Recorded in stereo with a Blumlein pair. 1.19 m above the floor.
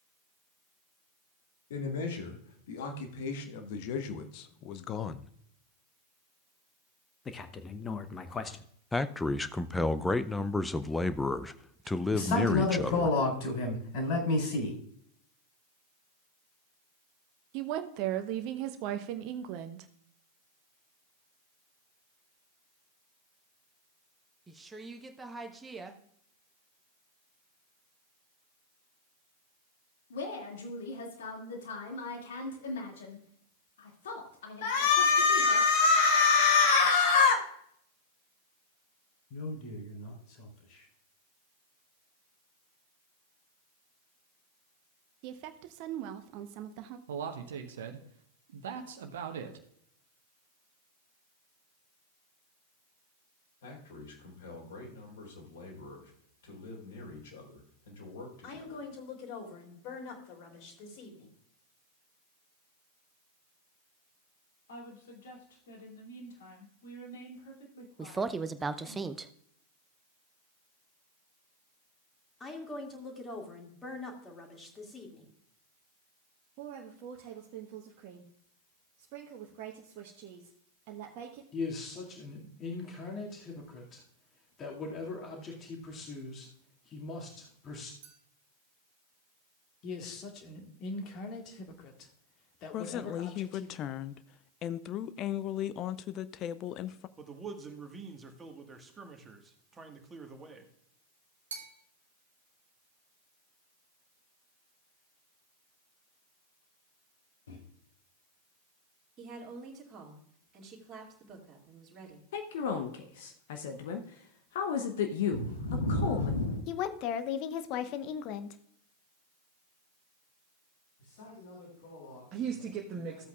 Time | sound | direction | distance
1.7 | a man speaking | 60° left | 2.5 m
7.2 | a man speaking | 20° left | 0.9 m
8.9 | a man speaking | 10° left | 0.5 m
12.1 | a man speaking | 45° left | 4 m
17.5 | a woman speaking | 40° right | 0.9 m
24.5 | a woman speaking | 10° right | 1.2 m
30.1 | a woman speaking | 60° left | 2.5 m
34.6 | a shout | 55° left | 3 m
39.3 | a man speaking | 45° left | 4 m
45.2 | a woman speaking | 45° right | 0.9 m
47.1 | a man speaking | 60° right | 1.0 m
53.6 | a man speaking | 60° left | 4 m
58.4 | a woman speaking | 45° left | 3 m
64.7 | a woman speaking | 60° left | 3 m
68.0 | a woman speaking | 15° right | 0.7 m
72.4 | a woman speaking | 15° left | 2.5 m
76.6 | a woman speaking | 40° right | 1.2 m
81.5 | a man speaking | 25° left | 2 m
88.0 | a clink | 55° right | 2 m
89.8 | a man speaking | 35° left | 1.7 m
92.7 | a woman speaking | 35° left | 0.6 m
97.2 | a man speaking | 15° right | 1.6 m
101.5 | a bell | 65° right | 1.6 m
107.5 | a microwave | 70° left | 3 m
109.2 | a woman speaking | 25° right | 2.5 m
112.3 | a woman speaking | 55° left | 0.9 m
115.3 | a bird | 65° left | 6.5 m
116.7 | a woman speaking | 40° left | 0.8 m
121.0 | a man speaking | 60° left | 4.5 m
122.3 | a woman speaking | 30° right | 1.2 m